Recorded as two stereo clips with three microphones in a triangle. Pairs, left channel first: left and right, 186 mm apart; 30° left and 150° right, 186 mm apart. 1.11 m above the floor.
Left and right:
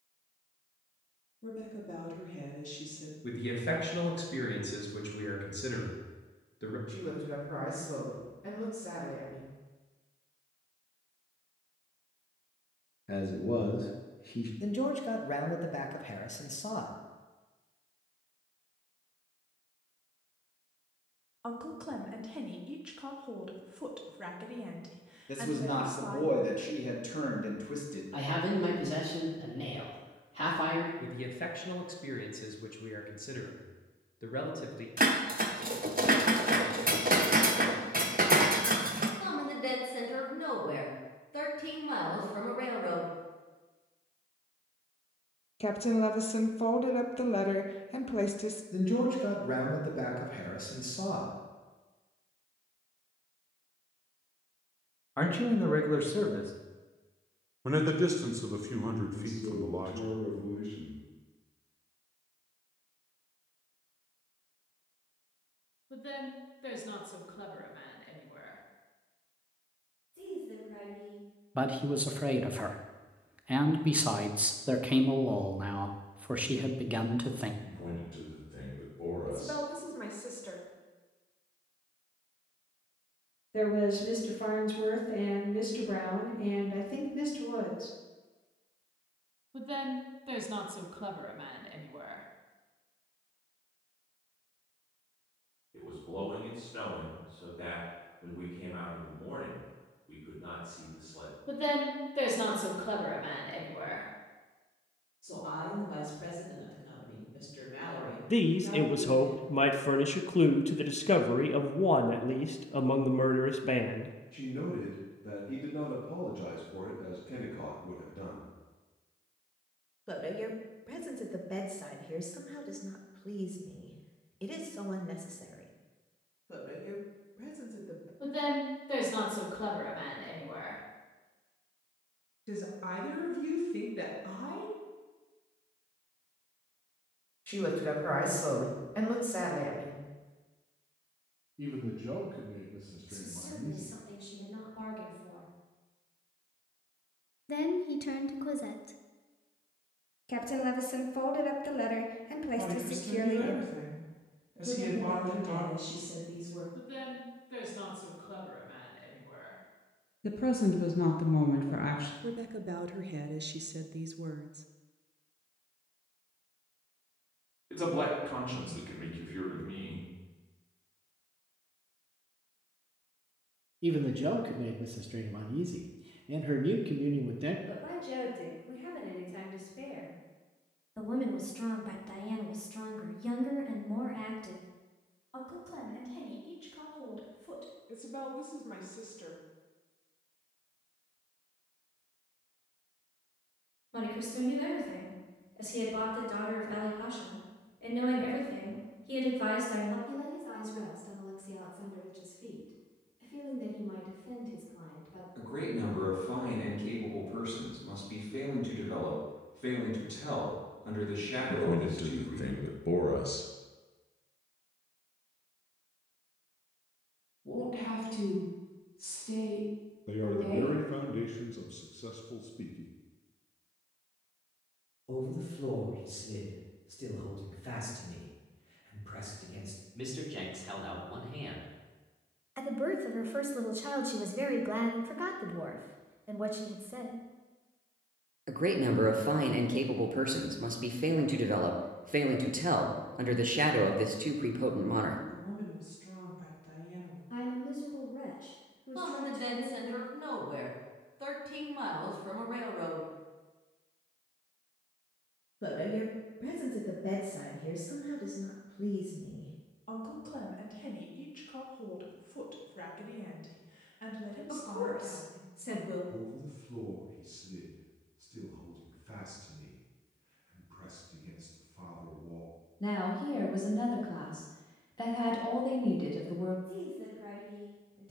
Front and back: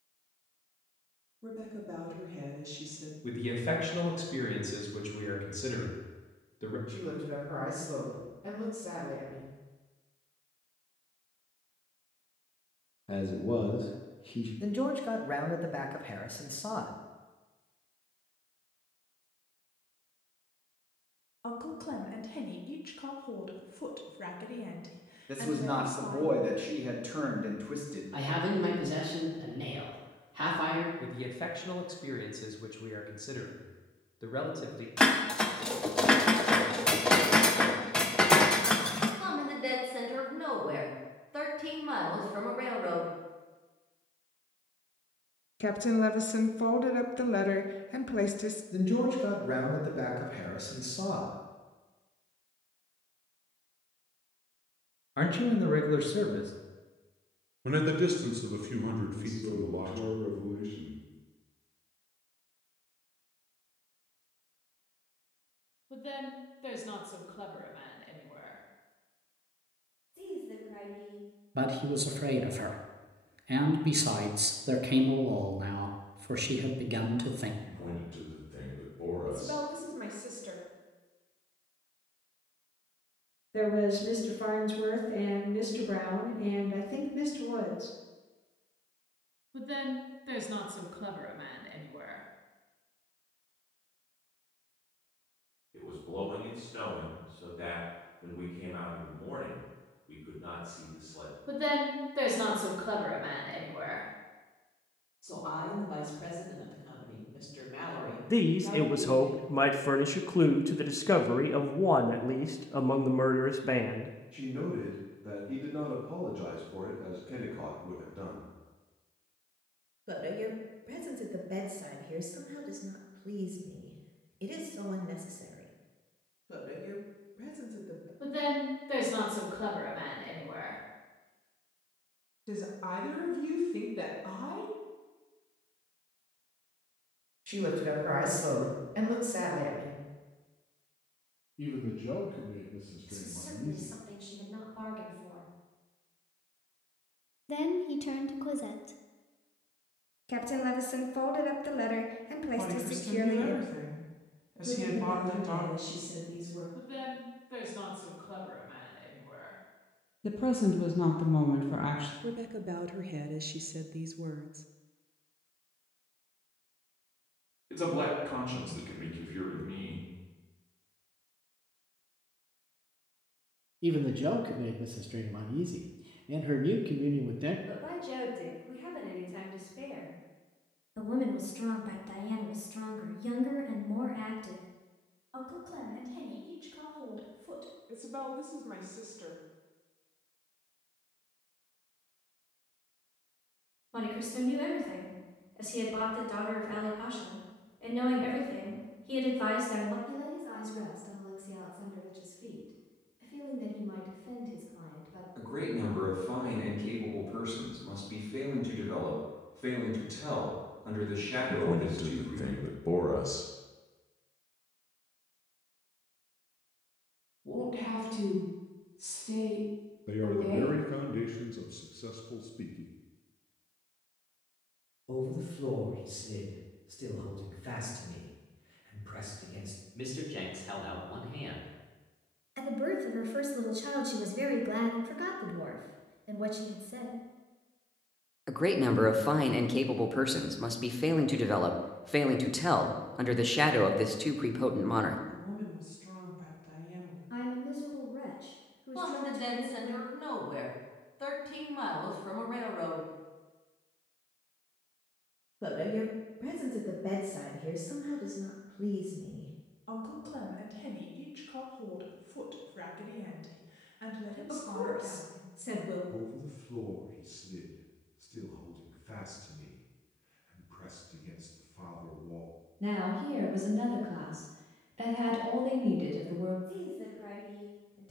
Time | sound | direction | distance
1.4 | a woman speaking | 140° left | 1.9 m
3.2 | a man speaking | 80° left | 1.5 m
6.9 | a man speaking | 90° left | 2 m
13.1 | a man speaking | 85° left | 1.2 m
14.6 | a man speaking | 105° left | 0.8 m
21.4 | a woman speaking | 5° right | 1.3 m
25.3 | a man speaking | 130° left | 1.3 m
28.1 | a man speaking | 145° left | 1.7 m
31.0 | a man speaking | 90° left | 1.0 m
35.0 | dishes clattering | 55° right | 0.6 m
39.2 | a woman speaking | 125° left | 2.5 m
45.6 | a woman speaking | 35° left | 0.6 m
48.7 | a man speaking | 50° left | 1.2 m
55.2 | a man speaking | 10° left | 1.0 m
57.6 | a man speaking | 165° right | 0.9 m
59.1 | a man speaking | 100° left | 2.5 m
65.9 | a woman speaking | 85° left | 1.3 m
70.1 | a woman speaking | 90° left | 2 m
71.5 | a man speaking | 175° right | 0.7 m
77.6 | a man speaking | 25° left | 2.5 m
79.3 | a woman speaking | 170° left | 1.7 m
83.5 | a woman speaking | 50° left | 1.8 m
89.5 | a woman speaking | 155° right | 1.0 m
95.7 | a man speaking | 25° left | 3 m
101.5 | a woman speaking | 140° left | 2 m
105.2 | a woman speaking | 95° left | 3 m
108.3 | a man speaking | 90° left | 0.5 m
114.3 | a man speaking | 125° left | 1.4 m
120.1 | a woman speaking | 175° left | 1.3 m
126.5 | a woman speaking | 15° left | 1.9 m
128.2 | a woman speaking | 25° left | 3.5 m
132.5 | a woman speaking | 95° left | 1.8 m
137.5 | a man speaking | 170° left | 1.8 m
141.6 | a man speaking | 20° right | 0.8 m
143.1 | a woman speaking | 115° left | 3.5 m
147.5 | a woman speaking | 75° left | 0.6 m
150.3 | a woman speaking | 55° left | 0.8 m
152.6 | a woman speaking | 35° right | 1.8 m
154.7 | a woman speaking | 10° left | 1.7 m
156.7 | a woman speaking | 110° left | 3 m
160.2 | a woman speaking | 80° left | 0.5 m
162.2 | a woman speaking | 115° right | 0.5 m
167.7 | a man speaking | 10° left | 3 m
173.8 | a man speaking | 115° right | 0.5 m
177.7 | a woman speaking | 95° left | 2.5 m
181.0 | a woman speaking | 5° left | 1.7 m
185.3 | a woman speaking | 140° left | 3 m
187.9 | a woman speaking | 130° left | 1.8 m
193.9 | a woman speaking | 115° left | 3.5 m
200.1 | a woman speaking | 40° left | 3.5 m
205.3 | a man speaking | 105° left | 2.5 m
211.5 | a man speaking | 100° left | 0.7 m
217.4 | a woman speaking | 55° left | 2 m
220.1 | a man speaking | 50° left | 0.7 m
225.1 | a man speaking | 35° left | 3 m
229.9 | a man speaking | 5° right | 2.5 m
232.6 | a woman speaking | 170° right | 1.0 m
238.5 | a man speaking | 60° right | 0.7 m
245.3 | a woman speaking | 60° left | 3.5 m
247.3 | a woman speaking | 50° left | 0.8 m
248.9 | a woman speaking | 30° right | 2 m
255.6 | a woman speaking | 110° left | 1.0 m
259.9 | a woman speaking | 45° left | 1.9 m
264.5 | a woman speaking | 55° left | 1.7 m
266.1 | a man speaking | 20° right | 3.5 m
272.8 | a woman speaking | 155° left | 1.6 m
276.6 | a woman speaking | 30° right | 1.7 m